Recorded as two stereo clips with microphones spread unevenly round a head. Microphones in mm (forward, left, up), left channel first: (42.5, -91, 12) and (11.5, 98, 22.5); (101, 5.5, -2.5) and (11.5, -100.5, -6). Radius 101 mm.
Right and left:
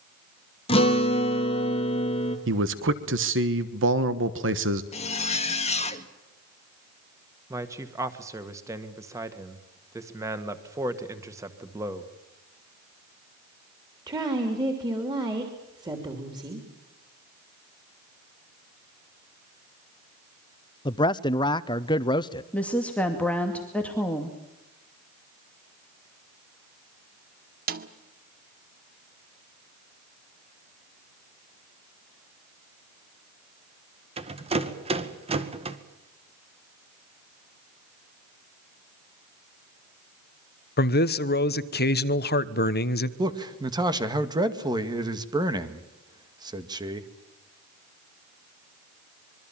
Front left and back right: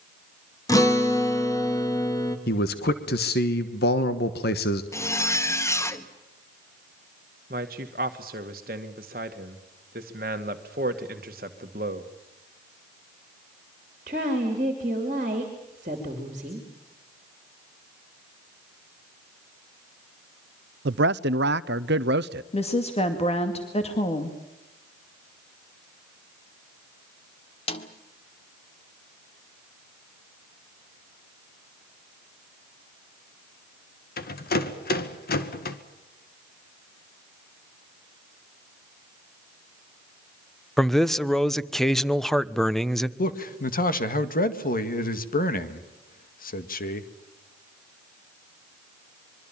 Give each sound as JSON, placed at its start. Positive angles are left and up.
{"t": 0.7, "sound": "a guitar", "azimuth_deg": -15, "distance_m": 3.0}
{"t": 2.5, "sound": "a man speaking", "azimuth_deg": 75, "distance_m": 1.2}
{"t": 4.9, "sound": "a zipper", "azimuth_deg": -20, "distance_m": 1.7}
{"t": 7.5, "sound": "a man speaking", "azimuth_deg": 175, "distance_m": 1.8}
{"t": 14.1, "sound": "a woman speaking", "azimuth_deg": 170, "distance_m": 3.0}
{"t": 20.9, "sound": "a man speaking", "azimuth_deg": -150, "distance_m": 0.6}
{"t": 22.5, "sound": "a woman speaking", "azimuth_deg": 5, "distance_m": 2.5}
{"t": 27.7, "sound": "a snare drum", "azimuth_deg": 90, "distance_m": 1.5}
{"t": 34.2, "sound": "a rattle", "azimuth_deg": 35, "distance_m": 1.9}
{"t": 40.8, "sound": "a man speaking", "azimuth_deg": -40, "distance_m": 1.1}
{"t": 43.2, "sound": "a man speaking", "azimuth_deg": 30, "distance_m": 2.0}